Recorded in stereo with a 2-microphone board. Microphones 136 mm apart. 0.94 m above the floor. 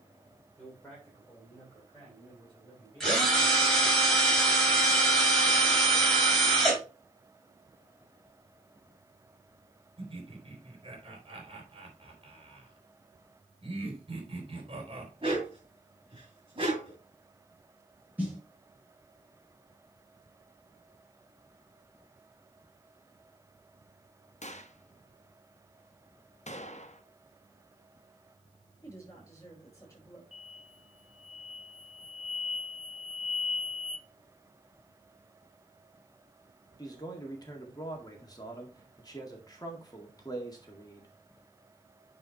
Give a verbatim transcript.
No practical, nunca kan, members of living beings. He does not deserve that such a blow. She's going to return to Broadway this autumn, and she has a trunk full of plays to read.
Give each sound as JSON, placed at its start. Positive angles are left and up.
{"t": 0.6, "sound": "a man speaking", "side_deg": 10, "distance_m": 2.5}
{"t": 3.0, "sound": "a drill", "side_deg": 5, "distance_m": 4.5}
{"t": 10.0, "sound": "laughter", "side_deg": -40, "distance_m": 3.0}
{"t": 15.2, "sound": "a dog barking", "side_deg": -40, "distance_m": 2.5}
{"t": 18.2, "sound": "a snare drum", "side_deg": -10, "distance_m": 4.5}
{"t": 24.4, "sound": "a gunshot", "side_deg": 55, "distance_m": 0.6}
{"t": 28.8, "sound": "a woman speaking", "side_deg": 20, "distance_m": 5.0}
{"t": 30.3, "sound": "an explosion", "side_deg": 50, "distance_m": 0.7}
{"t": 36.8, "sound": "a man speaking", "side_deg": 25, "distance_m": 1.9}